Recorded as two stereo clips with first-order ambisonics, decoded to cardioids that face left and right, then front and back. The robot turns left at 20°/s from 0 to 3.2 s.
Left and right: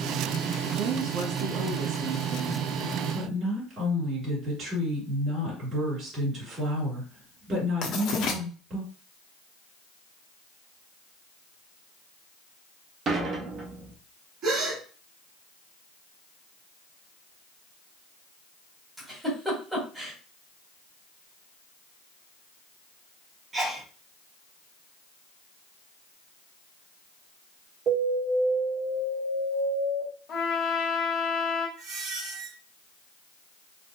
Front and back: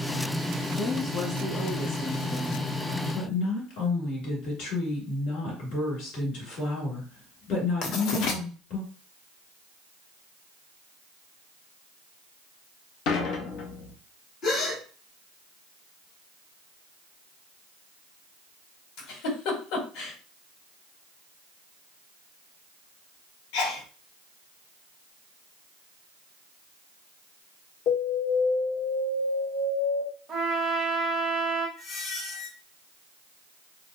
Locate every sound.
0.8 s a woman speaking: 50° right, 0.9 m; by 2.8 s 90° right, 0.9 m
3.1 s a woman speaking: 30° right, 2.5 m
7.8 s writing: 40° left, 0.7 m
13.1 s dishes clattering: 30° right, 0.7 m
14.4 s a gasp: 50° right, 1.5 m
19.0 s a giggle: 5° right, 1.3 m
23.5 s a sneeze: 15° right, 1.1 m
27.9 s an alarm: 40° right, 2 m
30.3 s a trumpet: 120° left, 1.0 m
31.8 s a squeak: 70° right, 2 m